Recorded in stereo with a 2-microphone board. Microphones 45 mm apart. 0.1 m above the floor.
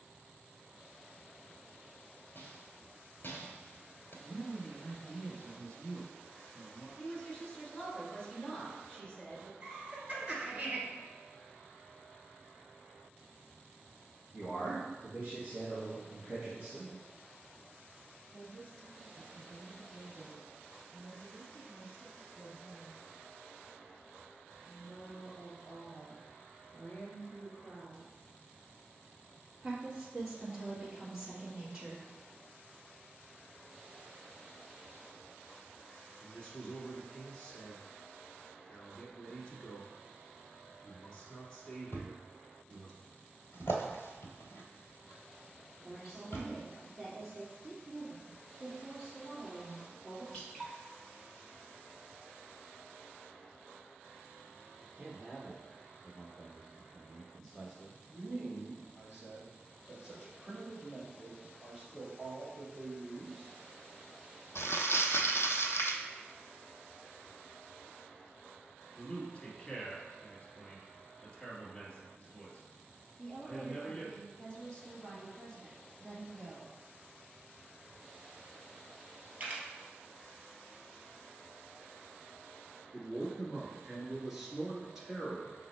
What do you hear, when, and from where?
2.4 s a rattle: 50° left (ahead or behind), 1.0 m
4.2 s a man speaking: 25° left (ahead or behind), 1.6 m
7.0 s a woman speaking: 20° left (ahead or behind), 1.8 m
9.6 s laughter: 20° right (ahead or behind), 2.0 m
14.3 s a man speaking: 25° right (ahead or behind), 2.0 m
18.3 s a woman speaking: 20° left (ahead or behind), 1.4 m
24.6 s a woman speaking: 25° left (ahead or behind), 1.6 m
29.6 s a woman speaking: 15° right (ahead or behind), 1.5 m
36.2 s a man speaking: 15° left (ahead or behind), 1.2 m
41.9 s a thud: 60° left (ahead or behind), 1.0 m
45.8 s a woman speaking: 5° right (ahead or behind), 1.6 m
50.3 s dripping: 5° left (ahead or behind), 2 m
55.0 s a man speaking: 5° left (ahead or behind), 1.5 m
58.1 s a man speaking: 10° right (ahead or behind), 1.9 m
64.5 s crumpling: 75° left (ahead or behind), 0.5 m
69.0 s a man speaking: 15° left (ahead or behind), 1.8 m
73.2 s a woman speaking: 15° left (ahead or behind), 1.9 m
79.4 s a camera shutter: 35° right (ahead or behind), 1.7 m
82.9 s a man speaking: 5° right (ahead or behind), 1.3 m